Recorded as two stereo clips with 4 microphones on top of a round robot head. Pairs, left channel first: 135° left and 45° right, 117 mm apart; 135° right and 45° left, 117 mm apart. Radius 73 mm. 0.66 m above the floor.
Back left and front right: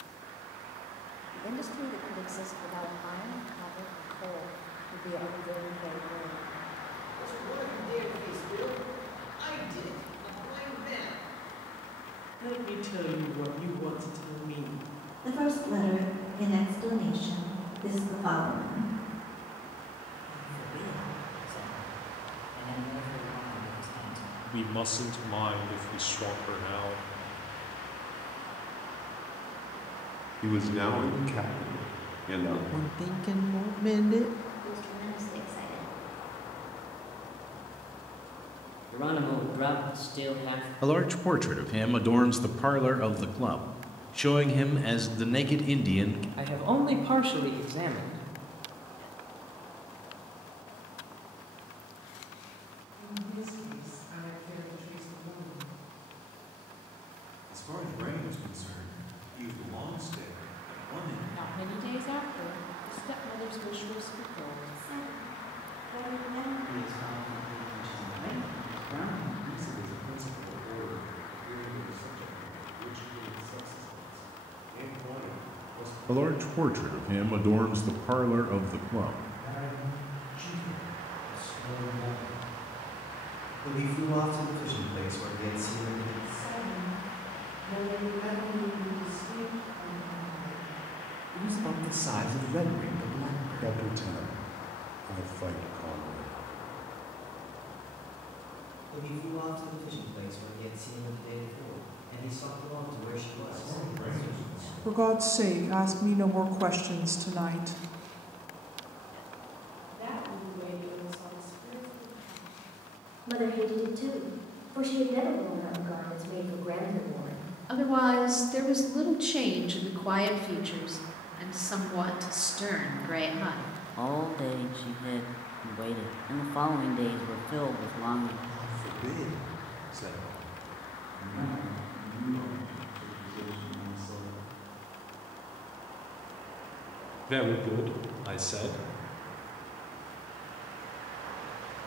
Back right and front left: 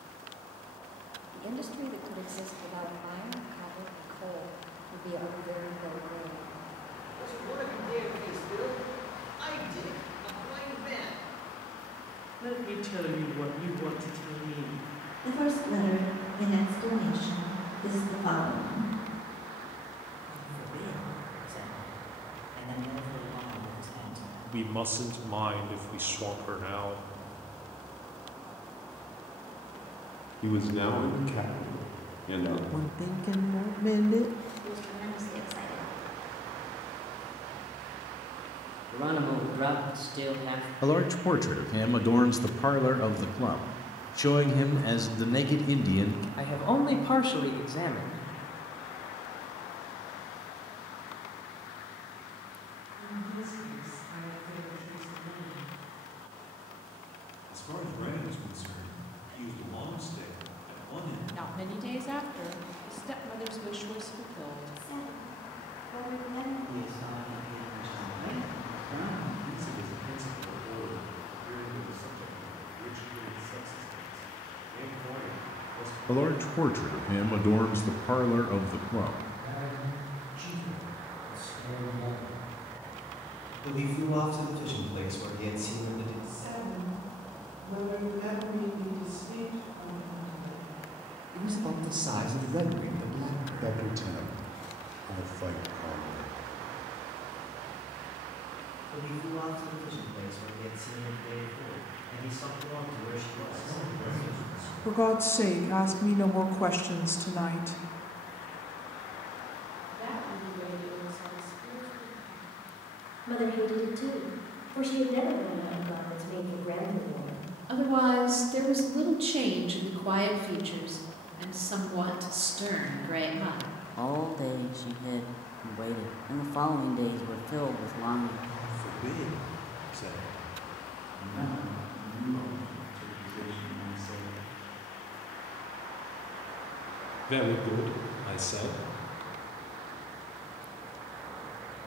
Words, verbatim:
The industry that could exist without iron, copper, and coal would be our very, very grave. What's one of you gave me this bill? I did. A blind man. Let me tell you what you wanted to me. The first letter in explanation is the following. For real, said I. And then he over a while with his hands on. We mustn't mind if we swamp her now. He was now in the capital, and uh, I'm thinking one minute. He was tremendously excited. Geronimo dropped still half. A large portrait of him adorns the parlor of the club, showing him as the naked Indian. I have only partially examined. As far as Brandon is concerned, he used a long stick at one end. Not many days after, the stepmother's wish was fulfilled. Seven. Brother Glenn. He is found in the China. Brown increases the principle of order appearing in the subject matter, which is substance. And quiet. A large portrait of him adorns the parlor of the club. But we flew off to the fishing place where he had seen the day. It was about the size of the red ring, the black ring. Chapter ten. I fight Conway. But we flew off to the fishing place where he had seen her the day before, and he saw her along to where she was. For God's sake, ask me no more questions tonight. That was the way it was on spiritual. Mother hated it too, for she had never worn out garments made for grandmother. Otherwise, there was little change in the quiet features and somewhat stern gray eye. All day she hid and waited, and the following days were filled with longing. Forbid, said I. Very good, I said.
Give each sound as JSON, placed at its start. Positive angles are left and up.
{"t": 1.3, "sound": "a woman speaking", "azimuth_deg": 75, "distance_m": 1.0}
{"t": 7.1, "sound": "a man speaking", "azimuth_deg": 130, "distance_m": 3.0}
{"t": 12.4, "sound": "a woman speaking", "azimuth_deg": 145, "distance_m": 1.6}
{"t": 15.2, "sound": "a woman speaking", "azimuth_deg": -125, "distance_m": 2.5}
{"t": 20.3, "sound": "a man speaking", "azimuth_deg": 90, "distance_m": 1.9}
{"t": 24.5, "sound": "a man speaking", "azimuth_deg": 115, "distance_m": 0.8}
{"t": 30.4, "sound": "a man speaking", "azimuth_deg": -140, "distance_m": 1.2}
{"t": 32.7, "sound": "a woman speaking", "azimuth_deg": -130, "distance_m": 0.6}
{"t": 34.6, "sound": "a woman speaking", "azimuth_deg": 135, "distance_m": 2.0}
{"t": 38.9, "sound": "a man speaking", "azimuth_deg": 95, "distance_m": 1.5}
{"t": 40.8, "sound": "a man speaking", "azimuth_deg": -145, "distance_m": 0.6}
{"t": 46.4, "sound": "a man speaking", "azimuth_deg": -85, "distance_m": 0.9}
{"t": 53.0, "sound": "a woman speaking", "azimuth_deg": 10, "distance_m": 4.0}
{"t": 57.5, "sound": "a man speaking", "azimuth_deg": -110, "distance_m": 1.9}
{"t": 61.3, "sound": "a woman speaking", "azimuth_deg": 140, "distance_m": 1.2}
{"t": 64.8, "sound": "a woman speaking", "azimuth_deg": -85, "distance_m": 1.4}
{"t": 66.7, "sound": "a man speaking", "azimuth_deg": 40, "distance_m": 1.6}
{"t": 69.4, "sound": "a man speaking", "azimuth_deg": -15, "distance_m": 1.8}
{"t": 76.1, "sound": "a man speaking", "azimuth_deg": -90, "distance_m": 0.5}
{"t": 79.4, "sound": "a man speaking", "azimuth_deg": 50, "distance_m": 4.0}
{"t": 83.6, "sound": "a man speaking", "azimuth_deg": -160, "distance_m": 3.5}
{"t": 86.2, "sound": "a woman speaking", "azimuth_deg": 60, "distance_m": 3.5}
{"t": 91.3, "sound": "a man speaking", "azimuth_deg": 20, "distance_m": 1.4}
{"t": 93.6, "sound": "a man speaking", "azimuth_deg": 5, "distance_m": 1.0}
{"t": 98.9, "sound": "a man speaking", "azimuth_deg": 150, "distance_m": 3.0}
{"t": 103.5, "sound": "a man speaking", "azimuth_deg": 50, "distance_m": 4.5}
{"t": 104.8, "sound": "a woman speaking", "azimuth_deg": -85, "distance_m": 0.7}
{"t": 109.9, "sound": "a woman speaking", "azimuth_deg": -5, "distance_m": 3.5}
{"t": 113.3, "sound": "a woman speaking", "azimuth_deg": -105, "distance_m": 3.0}
{"t": 117.7, "sound": "a woman speaking", "azimuth_deg": 35, "distance_m": 1.5}
{"t": 124.0, "sound": "a man speaking", "azimuth_deg": -160, "distance_m": 0.6}
{"t": 128.5, "sound": "a man speaking", "azimuth_deg": -105, "distance_m": 1.5}
{"t": 131.2, "sound": "a man speaking", "azimuth_deg": -45, "distance_m": 3.0}
{"t": 137.3, "sound": "a man speaking", "azimuth_deg": -130, "distance_m": 1.1}